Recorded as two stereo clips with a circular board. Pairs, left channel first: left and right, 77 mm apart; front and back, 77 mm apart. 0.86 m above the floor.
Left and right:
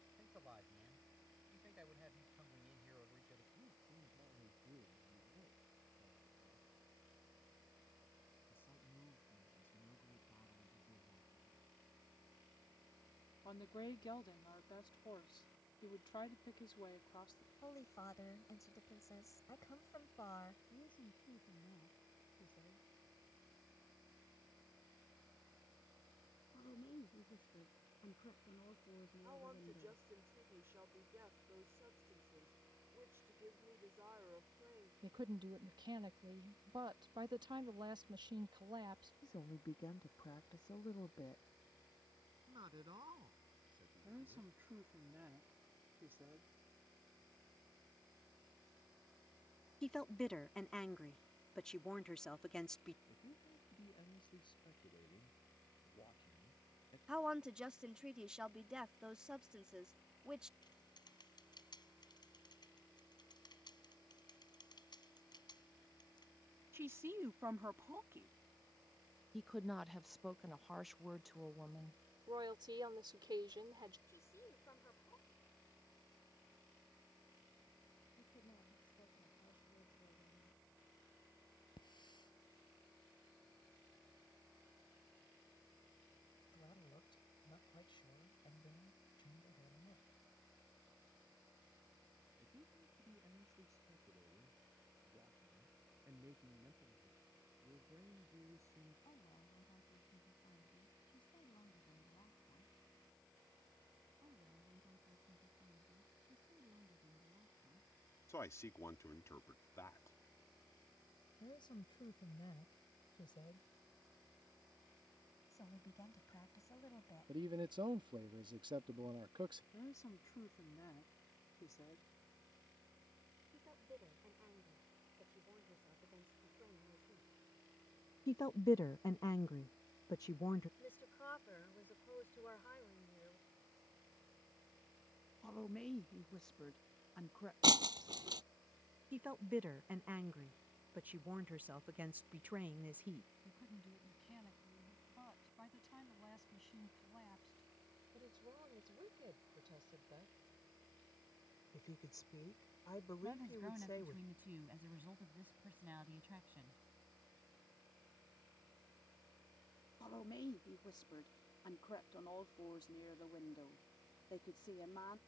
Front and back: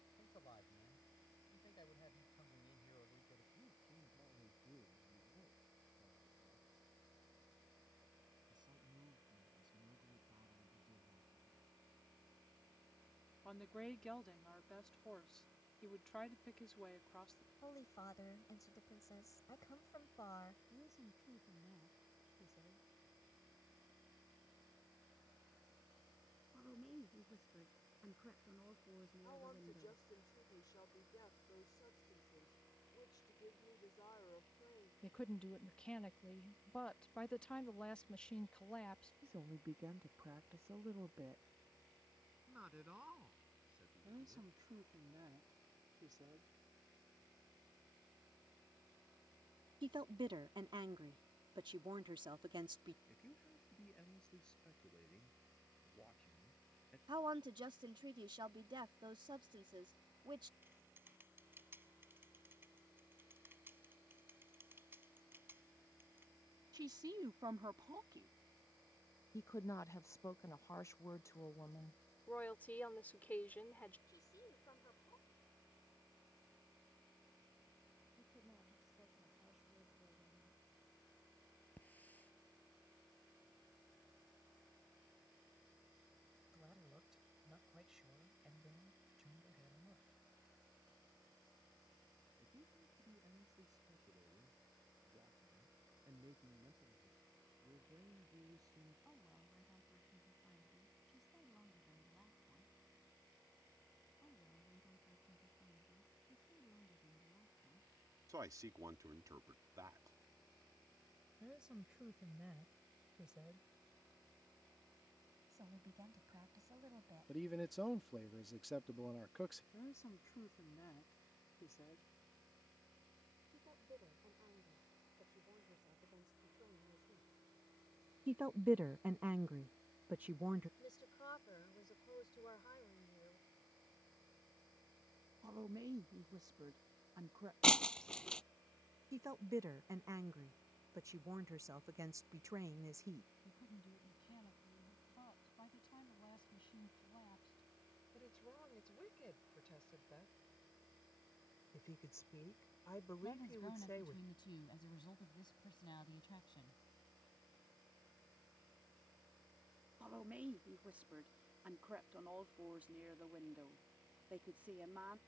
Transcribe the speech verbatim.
Thanks a lot, man. You think I would have you coming in here every day? You you always do, and you would. But uh, the site moved me, and so nobody thought I was a good worker. On the gray gelding, our best horse, he would try to pick his way across the... Holy Father, answered the princess, I come from far. There is some truth in that, she said. Follow me, he whispered, and crept on all fours near the window. How unto just entreaty shall beget those substances, which to give me desire of prey. They couldn't do it mechanically, but by the time the last machine collapsed, he's only begun to practice a little bit. Not at all. There is some truth in that, he said. He felt bitter and angry, but she warned herself against be- If you have to be endlessly speculating, watching... How unto just entreaty shall be deaf those substances, which... She see you from her palki. He could not have spoken a harsh word to a woman. Royalty on this occasion had... She see you from her palki. He could not have spoken a harsh word to a woman. Gladys looked, not quite sure, and then turned her head and looked. If you have to be endlessly speculating, watching, and making mental notes, your brain very soon... Oh well, went on Fourteenth Society. He stayed longer than the last one. Oh well, went on Fourteenth Society. He stayed longer than the last one. So I seek one to interpret that. There is some truth in that, he said. So we began to practice a little bit. But even its own flavor is acceptable in our cooks. There is some truth in that, he said. He felt bitter and angry, but she warned herself against betraying his heat. He felt bitter and angry, but she warned her. Mister Cropper was opposed to our hiring you. Follow me, he whispered, and crept. He felt bitter and angry, but she warned herself against betraying his heat. They couldn't do it mechanically, but by the time the last machine collapsed... But it's wrong, it's wicked, protested Beth. If he could speak, I believe he would say with... Love has grown up between the two as a result of this personality attraction. Follow me, he whispered, and crept on all fours near the window. They could see a man...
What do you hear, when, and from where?
0.2 s a man speaking: 10° right
3.5 s a man speaking: 90° right
8.5 s a man speaking: 155° left
13.4 s a woman speaking: 80° left
17.6 s a woman speaking: 45° left
20.7 s a woman speaking: 95° left
26.5 s a woman speaking: 95° left
29.2 s a woman speaking: 30° right
35.0 s a woman speaking: 80° right
39.2 s a woman speaking: 125° left
42.5 s a man speaking: 105° right
44.0 s a woman speaking: 155° right
49.8 s a woman speaking: 170° left
53.1 s a woman speaking: 80° left
57.1 s a woman speaking: 170° right
60.6 s typing on a keyboard: 115° left
66.7 s a woman speaking: 145° right
69.3 s a woman speaking: straight ahead
72.3 s a woman speaking: 70° right
74.1 s a woman speaking: 40° left
78.2 s a woman speaking: 95° left
81.8 s a hiss: 70° left
86.5 s a man speaking: 95° left
92.4 s a woman speaking: 140° right
99.0 s a woman speaking: 90° left
104.2 s a woman speaking: 65° right
108.3 s a man speaking: 140° left
111.4 s a woman speaking: 100° left
115.5 s a woman speaking: 135° left
117.3 s a man speaking: 90° right
119.7 s a woman speaking: 50° left
123.5 s a woman speaking: 155° right
128.3 s a woman speaking: 115° left
130.8 s a woman speaking: 25° left
135.4 s a woman speaking: 170° left
137.6 s breaking glass: 80° right
139.1 s a woman speaking: 150° right
143.4 s a woman speaking: straight ahead
148.1 s a woman speaking: 80° right
151.7 s a woman speaking: 50° left
153.2 s a woman speaking: 20° right
160.0 s a woman speaking: 110° left